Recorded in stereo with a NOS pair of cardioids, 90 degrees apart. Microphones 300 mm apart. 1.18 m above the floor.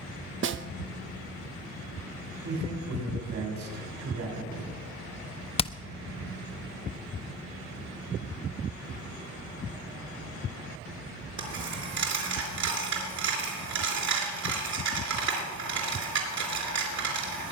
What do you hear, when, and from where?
0.4 s a snare drum: 40° right, 0.8 m
2.4 s a man speaking: 65° right, 5 m
5.6 s hammering: 20° left, 0.8 m
11.4 s a dropped coin: 70° right, 4 m